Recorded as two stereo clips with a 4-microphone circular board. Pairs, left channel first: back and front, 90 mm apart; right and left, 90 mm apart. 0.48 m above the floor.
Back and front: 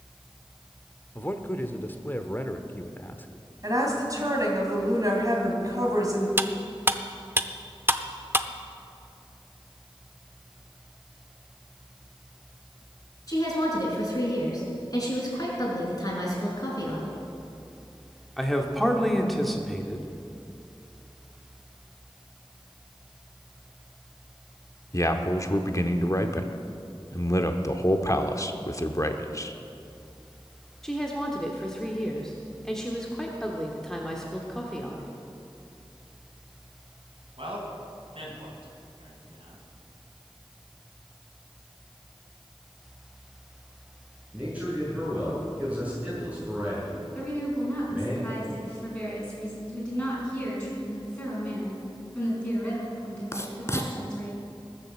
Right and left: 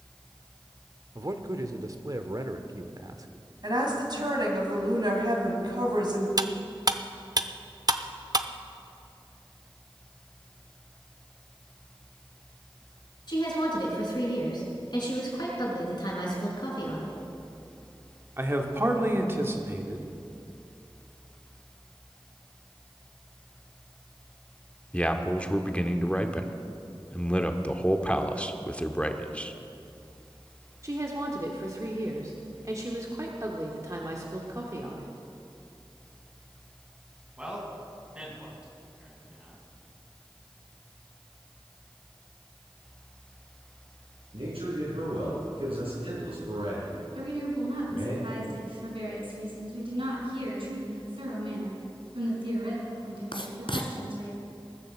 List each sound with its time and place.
1.1 s a man speaking: 120° left, 1.0 m
3.6 s a woman speaking: 50° left, 3 m
6.4 s cutlery clinking: 60° left, 0.6 m
13.3 s a woman speaking: 130° right, 4.5 m
18.4 s a man speaking: 95° left, 1.3 m
24.9 s a man speaking: 160° right, 0.9 m
30.8 s a woman speaking: 100° left, 1.2 m
37.4 s a man speaking: 10° left, 3.5 m
44.3 s a man speaking: 75° left, 6.5 m
47.1 s a woman speaking: 105° left, 6 m
53.3 s writing: 115° right, 1.3 m